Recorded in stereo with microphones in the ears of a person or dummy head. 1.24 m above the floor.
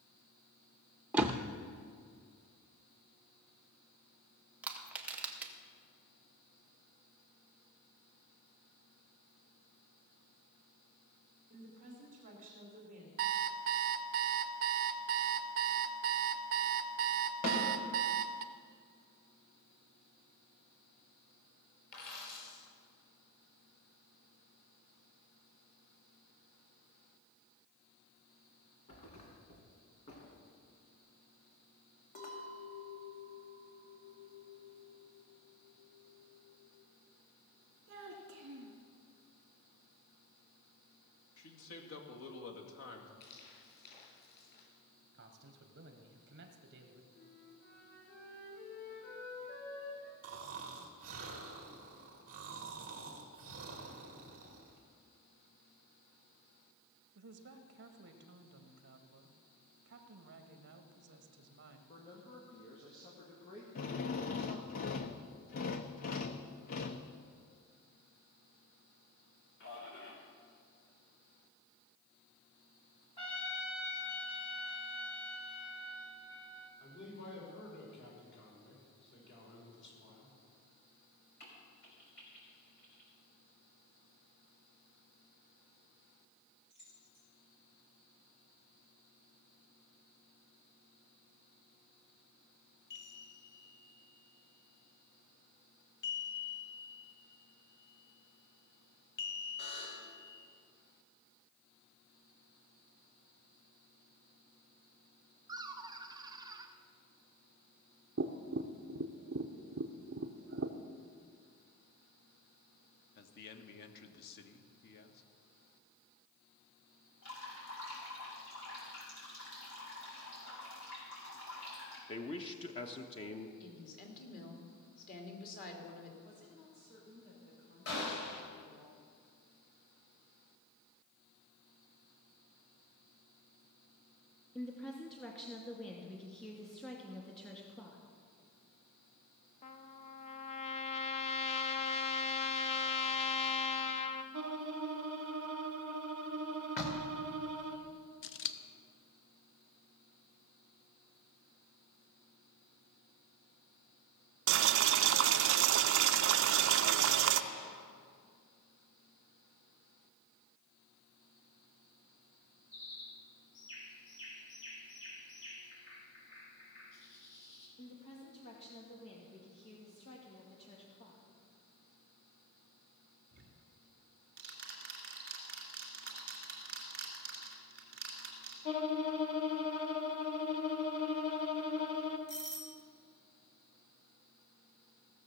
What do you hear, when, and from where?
1.1 s a door slam: 10° right (ahead or behind), 0.6 m
4.6 s crushing: 10° right (ahead or behind), 0.6 m
11.5 s a woman speaking: 40° right (ahead or behind), 2 m
13.2 s an alarm clock: 50° right (ahead or behind), 0.6 m
17.4 s a snare drum: 45° left (ahead or behind), 3 m
21.9 s a dropped coin: 50° left (ahead or behind), 6 m
28.9 s a thud: 35° left (ahead or behind), 3 m
32.1 s a clink: 45° left (ahead or behind), 1.9 m
37.9 s a child speaking: 60° right (ahead or behind), 1.6 m
41.4 s a man speaking: 70° left (ahead or behind), 2 m
43.2 s frying: 35° left (ahead or behind), 6.5 m
45.1 s a man speaking: 50° right (ahead or behind), 0.9 m
47.1 s a flute: 50° left (ahead or behind), 6.5 m
50.2 s snoring: 40° right (ahead or behind), 1.3 m
57.1 s a woman speaking: 55° right (ahead or behind), 1.2 m
61.9 s a man speaking: 30° left (ahead or behind), 1.7 m
63.8 s a drill: 40° left (ahead or behind), 0.7 m
69.6 s a man speaking: 70° left (ahead or behind), 2.5 m
73.2 s a trumpet: 30° left (ahead or behind), 3 m
76.8 s a man speaking: 60° left (ahead or behind), 5.5 m
81.4 s a crack: 60° left (ahead or behind), 5.5 m
86.7 s keys jangling: 35° left (ahead or behind), 3 m
92.9 s a chime: 50° left (ahead or behind), 1.6 m
99.6 s a buzzer: 35° left (ahead or behind), 2 m
105.5 s laughter: 20° right (ahead or behind), 0.7 m
108.2 s tapping: 50° right (ahead or behind), 0.6 m
113.2 s a man speaking: 55° left (ahead or behind), 1.3 m
117.2 s dripping: 75° left (ahead or behind), 6 m
122.1 s a man speaking: 30° left (ahead or behind), 0.8 m
123.6 s a woman speaking: 45° left (ahead or behind), 2.5 m
126.2 s a woman speaking: 55° left (ahead or behind), 5 m
127.8 s a gunshot: 70° left (ahead or behind), 6 m
134.6 s a woman speaking: 15° left (ahead or behind), 1.8 m
139.6 s a trumpet: 30° left (ahead or behind), 0.7 m
144.3 s a violin: 60° right (ahead or behind), 1.4 m
146.8 s knocking: 40° left (ahead or behind), 2 m
148.2 s scissors: 55° left (ahead or behind), 0.7 m
154.5 s boiling: 65° right (ahead or behind), 0.5 m
162.7 s a bird: 75° left (ahead or behind), 4.5 m
167.8 s a woman speaking: 35° left (ahead or behind), 2 m
173.3 s ticking: 50° right (ahead or behind), 2 m
178.7 s a violin: 45° left (ahead or behind), 1.4 m
182.3 s a doorbell: 50° left (ahead or behind), 1.1 m